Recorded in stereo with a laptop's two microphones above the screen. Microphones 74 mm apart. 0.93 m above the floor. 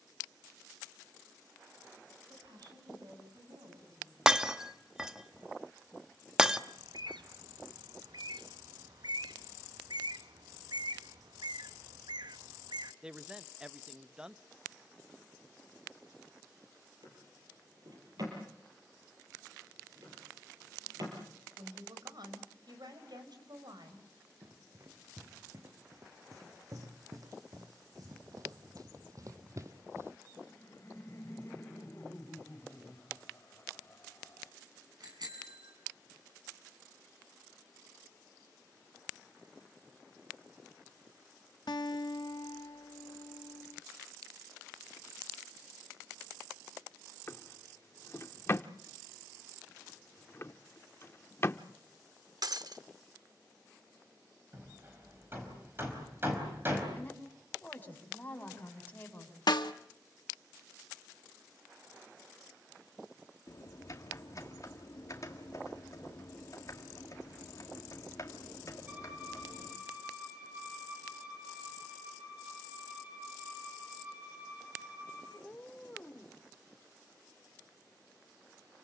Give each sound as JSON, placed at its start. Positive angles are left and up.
{"t": 2.3, "sound": "a woman speaking", "side_deg": -65, "distance_m": 7.5}
{"t": 4.3, "sound": "breaking glass", "side_deg": -10, "distance_m": 0.7}
{"t": 6.8, "sound": "a bird", "side_deg": -75, "distance_m": 0.6}
{"t": 13.0, "sound": "a man speaking", "side_deg": -10, "distance_m": 1.1}
{"t": 17.0, "sound": "a drawer", "side_deg": -55, "distance_m": 6.5}
{"t": 21.6, "sound": "a woman speaking", "side_deg": -70, "distance_m": 4.5}
{"t": 24.4, "sound": "running footsteps", "side_deg": -40, "distance_m": 3.5}
{"t": 30.4, "sound": "laughter", "side_deg": 40, "distance_m": 4.5}
{"t": 35.0, "sound": "a bicycle bell", "side_deg": -65, "distance_m": 6.5}
{"t": 41.7, "sound": "a guitar", "side_deg": 70, "distance_m": 0.7}
{"t": 47.3, "sound": "a drawer", "side_deg": 35, "distance_m": 0.6}
{"t": 52.4, "sound": "breaking glass", "side_deg": -60, "distance_m": 0.8}
{"t": 54.5, "sound": "hammering", "side_deg": -30, "distance_m": 5.0}
{"t": 57.0, "sound": "a woman speaking", "side_deg": 25, "distance_m": 6.0}
{"t": 59.5, "sound": "a snare drum", "side_deg": 75, "distance_m": 1.1}
{"t": 63.5, "sound": "typing on a keyboard", "side_deg": 45, "distance_m": 2.0}
{"t": 68.9, "sound": "a violin", "side_deg": -20, "distance_m": 5.5}
{"t": 75.3, "sound": "a cat meowing", "side_deg": 20, "distance_m": 1.3}